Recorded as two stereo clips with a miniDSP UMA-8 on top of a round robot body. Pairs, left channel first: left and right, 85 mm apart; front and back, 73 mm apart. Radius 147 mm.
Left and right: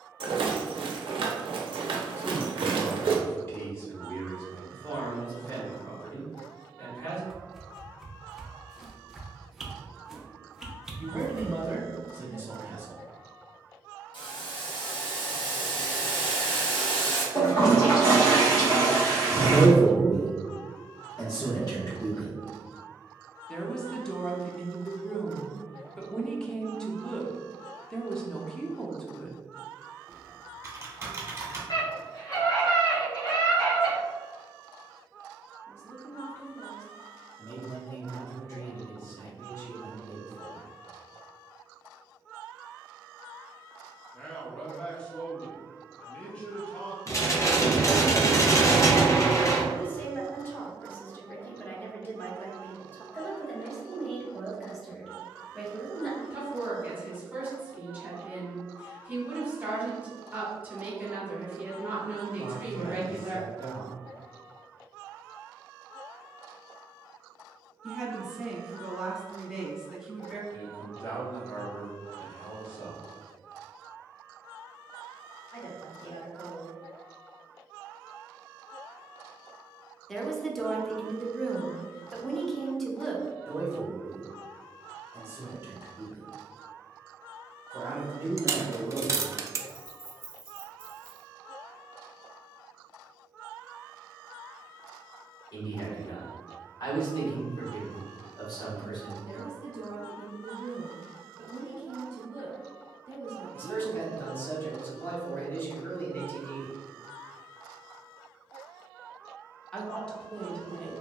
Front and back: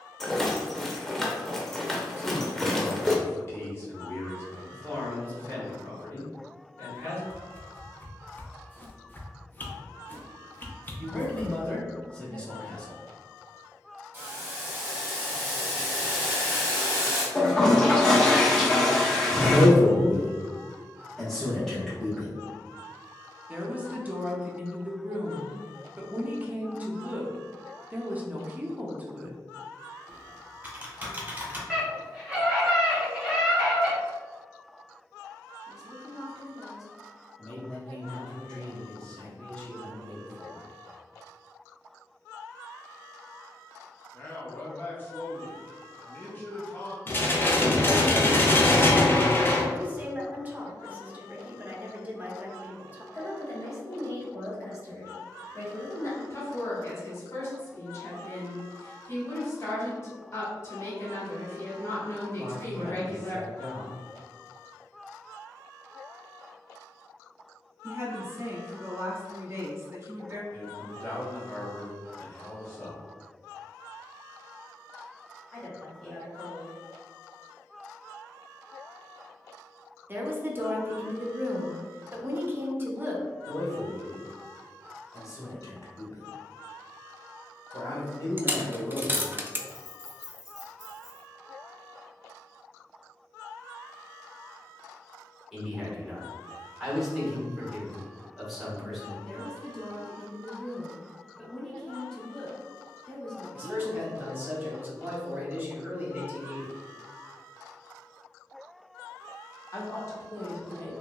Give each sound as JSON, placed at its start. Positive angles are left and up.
{"t": 0.2, "sound": "a rattle", "azimuth_deg": -85, "distance_m": 0.7}
{"t": 2.2, "sound": "a man speaking", "azimuth_deg": 40, "distance_m": 1.3}
{"t": 4.7, "sound": "a man speaking", "azimuth_deg": 45, "distance_m": 1.8}
{"t": 7.3, "sound": "a whoosh", "azimuth_deg": -10, "distance_m": 0.8}
{"t": 11.0, "sound": "a man speaking", "azimuth_deg": -60, "distance_m": 1.4}
{"t": 14.1, "sound": "boiling", "azimuth_deg": 115, "distance_m": 0.7}
{"t": 17.4, "sound": "a toilet flushing", "azimuth_deg": 70, "distance_m": 1.7}
{"t": 19.5, "sound": "a man speaking", "azimuth_deg": 80, "distance_m": 1.3}
{"t": 23.5, "sound": "a woman speaking", "azimuth_deg": 160, "distance_m": 0.8}
{"t": 30.1, "sound": "typing on a keyboard", "azimuth_deg": -130, "distance_m": 1.5}
{"t": 31.7, "sound": "a scream", "azimuth_deg": 105, "distance_m": 1.7}
{"t": 35.7, "sound": "a woman speaking", "azimuth_deg": 100, "distance_m": 1.0}
{"t": 37.4, "sound": "a man speaking", "azimuth_deg": 70, "distance_m": 1.8}
{"t": 44.1, "sound": "a man speaking", "azimuth_deg": 25, "distance_m": 0.9}
{"t": 47.1, "sound": "dishes clattering", "azimuth_deg": 50, "distance_m": 0.7}
{"t": 49.8, "sound": "a woman speaking", "azimuth_deg": 135, "distance_m": 0.9}
{"t": 53.1, "sound": "a woman speaking", "azimuth_deg": 5, "distance_m": 1.6}
{"t": 56.3, "sound": "a woman speaking", "azimuth_deg": -30, "distance_m": 1.6}
{"t": 62.4, "sound": "a man speaking", "azimuth_deg": 75, "distance_m": 1.8}
{"t": 67.8, "sound": "a woman speaking", "azimuth_deg": -175, "distance_m": 1.2}
{"t": 70.5, "sound": "a man speaking", "azimuth_deg": 70, "distance_m": 1.7}
{"t": 75.5, "sound": "a woman speaking", "azimuth_deg": 80, "distance_m": 1.8}
{"t": 80.1, "sound": "a woman speaking", "azimuth_deg": 175, "distance_m": 0.8}
{"t": 83.5, "sound": "a man speaking", "azimuth_deg": -35, "distance_m": 1.6}
{"t": 88.4, "sound": "a dropped coin", "azimuth_deg": -130, "distance_m": 0.5}
{"t": 89.7, "sound": "keys jangling", "azimuth_deg": -35, "distance_m": 1.6}
{"t": 95.5, "sound": "a man speaking", "azimuth_deg": 95, "distance_m": 1.5}
{"t": 99.2, "sound": "a woman speaking", "azimuth_deg": -70, "distance_m": 0.9}
{"t": 103.5, "sound": "a man speaking", "azimuth_deg": 135, "distance_m": 1.3}
{"t": 109.7, "sound": "a woman speaking", "azimuth_deg": 15, "distance_m": 1.3}